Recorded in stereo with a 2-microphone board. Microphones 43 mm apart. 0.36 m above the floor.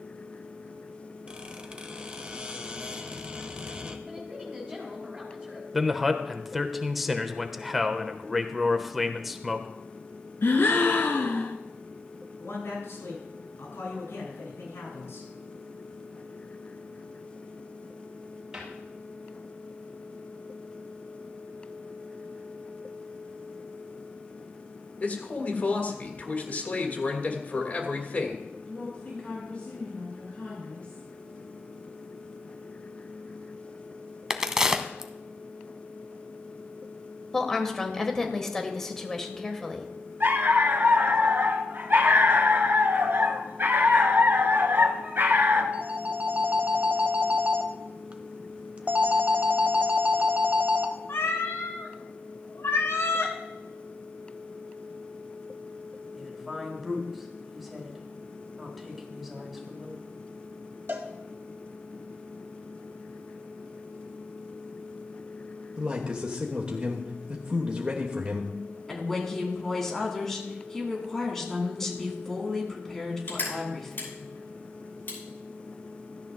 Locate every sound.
1.3 s a squeak: 25° right (ahead or behind), 1.0 m
4.1 s a woman speaking: centre (ahead or behind), 3.5 m
5.7 s a man speaking: centre (ahead or behind), 0.9 m
10.4 s a gasp: 60° left (ahead or behind), 1.1 m
12.4 s a man speaking: 75° left (ahead or behind), 6 m
18.5 s a cupboard door: 10° right (ahead or behind), 6 m
25.0 s a man speaking: 40° left (ahead or behind), 1.8 m
28.7 s a woman speaking: 30° left (ahead or behind), 3.5 m
34.3 s a crack: 15° right (ahead or behind), 0.8 m
37.3 s a woman speaking: 10° left (ahead or behind), 1.5 m
40.2 s a dog barking: 55° right (ahead or behind), 1.2 m
45.7 s a phone ringing: 30° right (ahead or behind), 1.0 m
51.1 s a cat meowing: 80° left, 1.8 m
56.2 s a woman speaking: 5° right (ahead or behind), 3.5 m
60.9 s a cowbell: 60° right (ahead or behind), 1.7 m
65.8 s a man speaking: 25° right (ahead or behind), 1.2 m
68.9 s a woman speaking: 10° left (ahead or behind), 3 m
73.3 s crushing: 50° left (ahead or behind), 6.5 m